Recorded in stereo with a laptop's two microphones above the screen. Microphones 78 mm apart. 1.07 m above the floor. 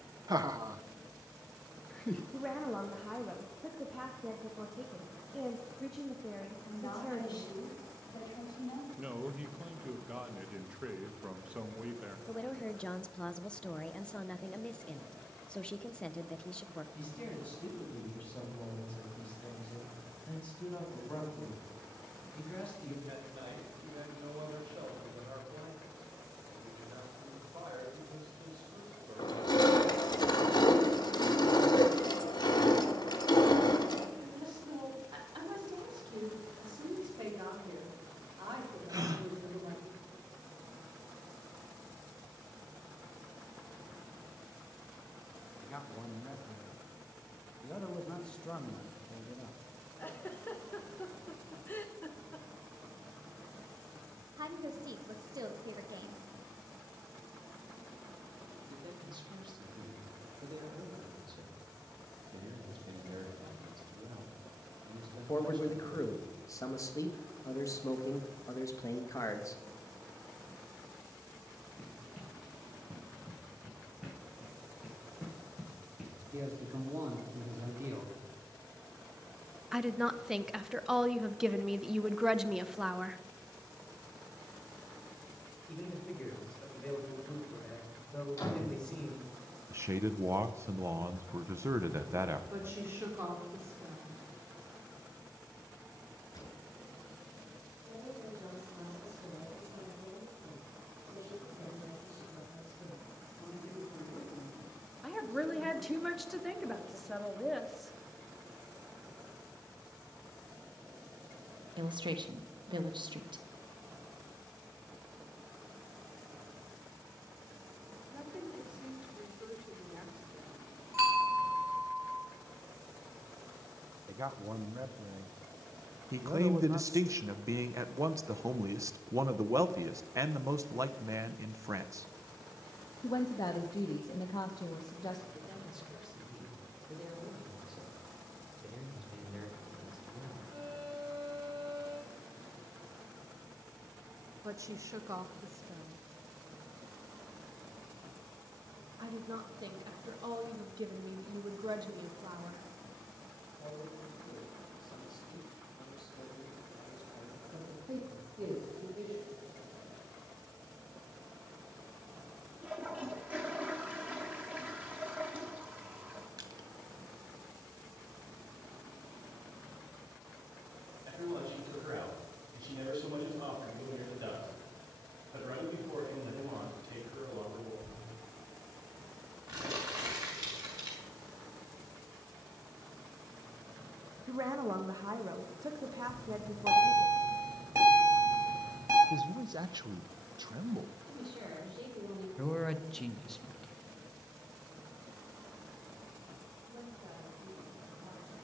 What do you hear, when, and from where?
0.3 s laughter: 55° right (ahead or behind), 0.6 m; by 2.2 s 20° left (ahead or behind), 0.9 m
2.3 s a woman speaking: centre (ahead or behind), 1.4 m
6.6 s a woman speaking: 60° left (ahead or behind), 5 m
9.0 s a man speaking: 15° right (ahead or behind), 0.7 m
12.3 s a woman speaking: 15° left (ahead or behind), 0.6 m
16.9 s a man speaking: 20° left (ahead or behind), 5.5 m
23.1 s a man speaking: 80° right, 4 m
29.2 s crushing: 65° left (ahead or behind), 1.4 m
34.2 s a woman speaking: 80° right, 3.5 m
36.6 s a woman speaking: 80° right, 3.5 m
38.9 s a gasp: 50° right (ahead or behind), 1.2 m
45.6 s a man speaking: 15° left (ahead or behind), 1.3 m
50.0 s a giggle: 25° left (ahead or behind), 1.0 m
54.4 s a woman speaking: 55° right (ahead or behind), 1.3 m
58.7 s a man speaking: 70° right (ahead or behind), 2.5 m
65.3 s a man speaking: 45° left (ahead or behind), 1.5 m
71.8 s running footsteps: 5° left (ahead or behind), 5 m; by 76.1 s 5° right (ahead or behind), 7.5 m
76.3 s a man speaking: 35° right (ahead or behind), 2.5 m
79.7 s a woman speaking: 5° right (ahead or behind), 0.5 m
85.7 s a man speaking: 10° left (ahead or behind), 4.5 m
88.4 s a door slam: 40° left (ahead or behind), 6 m
89.7 s a man speaking: 35° right (ahead or behind), 0.8 m
92.5 s a woman speaking: 30° right (ahead or behind), 3 m
96.3 s a pop: 55° left (ahead or behind), 7 m
97.8 s a woman speaking: 40° right (ahead or behind), 4 m
103.4 s a man speaking: 30° left (ahead or behind), 3 m
105.0 s a woman speaking: centre (ahead or behind), 1.7 m
111.8 s a woman speaking: 85° right, 1.0 m
118.1 s a woman speaking: 15° right (ahead or behind), 3 m
120.9 s a bell: 40° right (ahead or behind), 2.5 m
124.1 s a man speaking: 40° right (ahead or behind), 0.7 m
126.1 s a man speaking: 45° right (ahead or behind), 0.5 m
133.0 s a woman speaking: 65° left (ahead or behind), 0.8 m
135.3 s a man speaking: 5° right (ahead or behind), 3 m
140.5 s a violin: 80° right, 6 m
144.4 s a woman speaking: 40° right (ahead or behind), 0.9 m
149.0 s a woman speaking: 65° right (ahead or behind), 1.5 m
153.6 s a man speaking: 65° left (ahead or behind), 1.6 m
157.5 s a man speaking: 70° right (ahead or behind), 2.5 m
162.6 s a toilet flushing: 20° right (ahead or behind), 1.2 m
166.4 s crushing: 55° right (ahead or behind), 1.2 m
171.1 s a man speaking: 60° right (ahead or behind), 6.5 m
177.8 s crumpling: 60° right (ahead or behind), 4.5 m
184.3 s a woman speaking: 50° right (ahead or behind), 1.2 m
186.1 s a bell: 40° right (ahead or behind), 3.5 m
189.1 s a man speaking: 65° right (ahead or behind), 0.5 m
191.1 s a woman speaking: 85° right, 3.5 m
192.4 s a man speaking: 5° left (ahead or behind), 0.7 m
196.6 s a woman speaking: 70° right (ahead or behind), 5 m